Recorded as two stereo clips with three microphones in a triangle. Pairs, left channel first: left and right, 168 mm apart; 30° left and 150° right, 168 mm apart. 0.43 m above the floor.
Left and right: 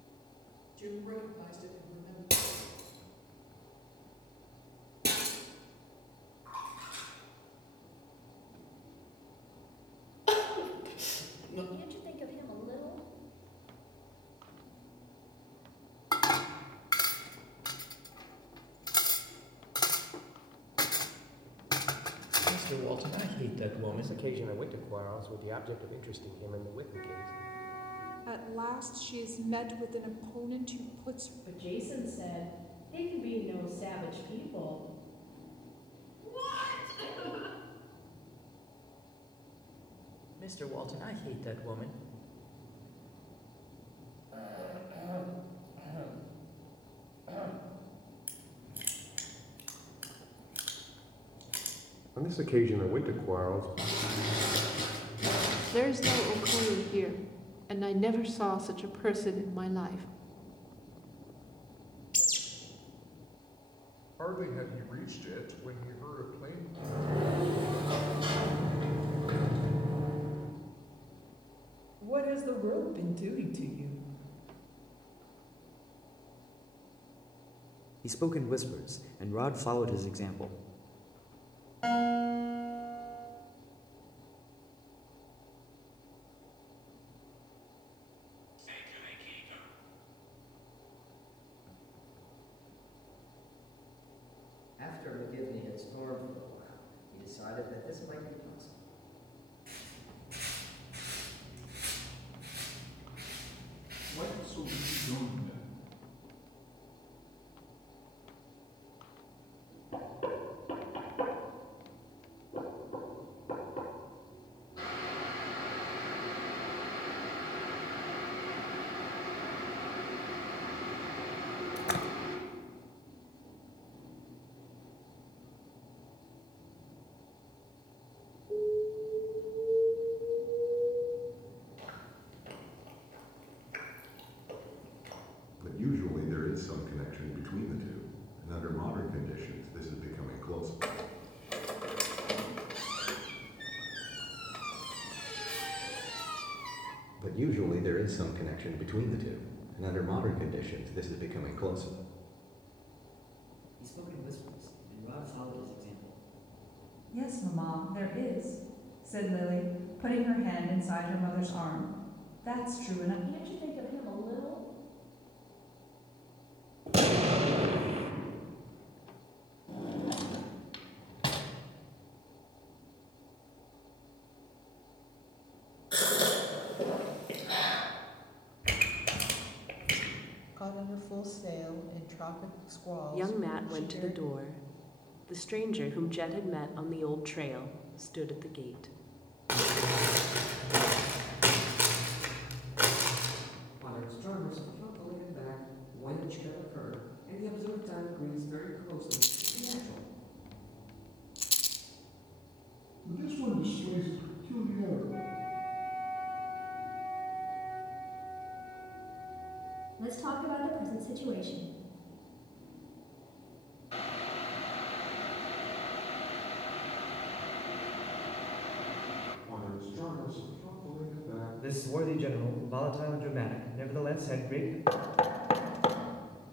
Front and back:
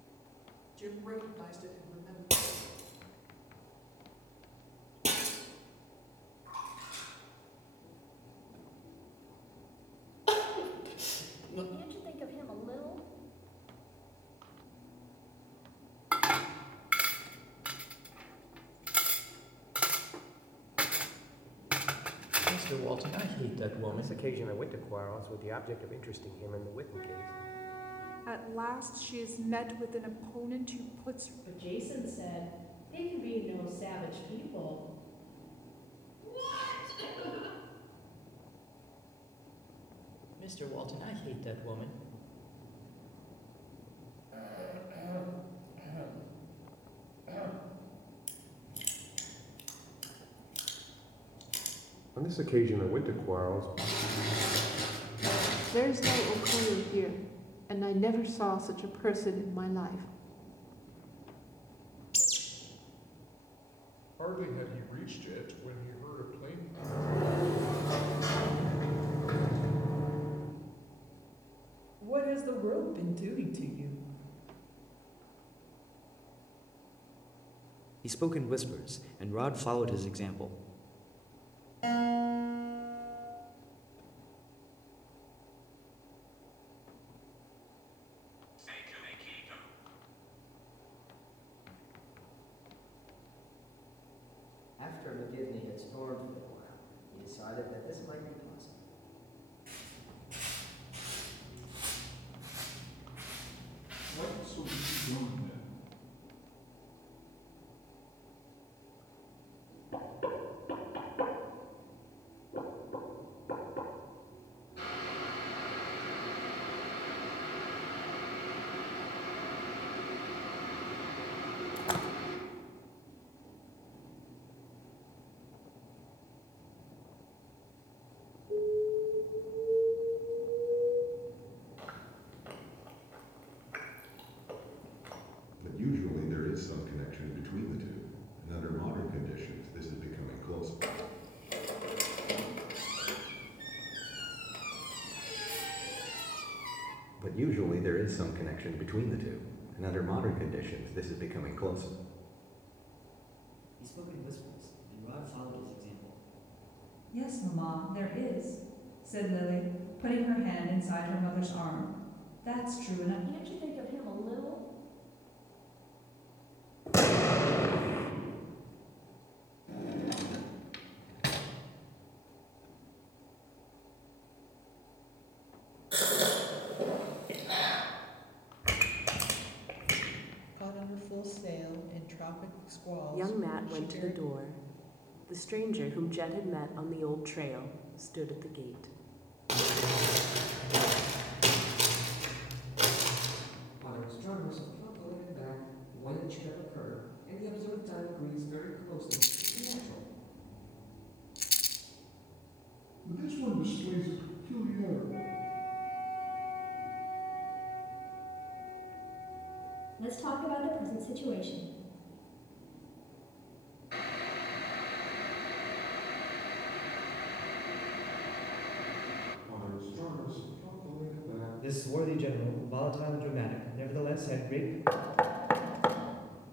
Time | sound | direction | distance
0.8 | a woman speaking | 120° left | 3.5 m
2.3 | breaking glass | 100° right | 1.9 m
6.5 | a splash | 170° right | 7.5 m
10.3 | crying | 65° left | 1.6 m
11.7 | a woman speaking | 110° left | 2 m
16.1 | dishes clattering | 135° left | 0.5 m
22.5 | a man speaking | 95° right | 1.3 m
23.9 | a man speaking | 40° right | 1.1 m
26.9 | a flute | 90° left | 1.2 m
28.3 | a woman speaking | 80° right | 0.8 m
31.4 | a woman speaking | 50° left | 2.5 m
36.2 | laughter | 15° left | 5 m
40.4 | a man speaking | 25° left | 1.4 m
44.3 | a cough | 145° right | 3 m
48.3 | crushing | 10° right | 1.7 m
52.2 | a man speaking | 130° right | 1.0 m
53.8 | crumpling | 50° left | 5.5 m
55.7 | a woman speaking | 5° left | 0.7 m
62.1 | a bird | 70° left | 1.2 m
64.2 | a man speaking | 25° left | 2 m
66.7 | a sliding door | 35° right | 2 m
72.0 | a woman speaking | 120° right | 2 m
78.0 | a man speaking | 115° left | 0.7 m
81.8 | a guitar | 5° left | 2.5 m
88.6 | whispering | 65° right | 2.5 m
94.8 | a man speaking | 80° left | 3.5 m
99.7 | footsteps | 120° right | 2 m
104.1 | a man speaking | 30° left | 5 m
109.9 | knocking | 45° left | 5.5 m
114.8 | boiling | 25° left | 7.5 m
121.8 | a splash | 85° left | 0.9 m
128.5 | an alarm | 165° right | 7 m
131.8 | chewing | 70° right | 2.5 m
135.6 | a man speaking | 165° right | 3.5 m
140.8 | a squeak | 5° left | 1.3 m
147.2 | a man speaking | 85° right | 1.3 m
153.8 | a man speaking | 115° right | 4 m
157.1 | a woman speaking | 15° left | 2.5 m
163.2 | a woman speaking | 150° left | 2.5 m
166.9 | an explosion | 45° right | 1.1 m
169.7 | a drawer | 35° left | 1.3 m
175.9 | a gasp | 155° left | 4 m
178.6 | a pop | 80° right | 1.6 m
180.6 | a woman speaking | 25° left | 1.6 m
183.1 | a woman speaking | 170° left | 1.0 m
189.5 | crumpling | 160° right | 1.8 m
193.8 | a man speaking | 15° left | 5.5 m
199.1 | a rattle | 40° left | 0.5 m
203.1 | a man speaking | 140° right | 2.5 m
205.1 | a flute | 10° left | 2.5 m
210.0 | a woman speaking | 25° right | 3.5 m
213.9 | boiling | 40° left | 0.6 m
219.5 | a man speaking | 170° left | 7.5 m
221.6 | a man speaking | 15° left | 1.6 m
224.9 | knocking | 100° left | 0.9 m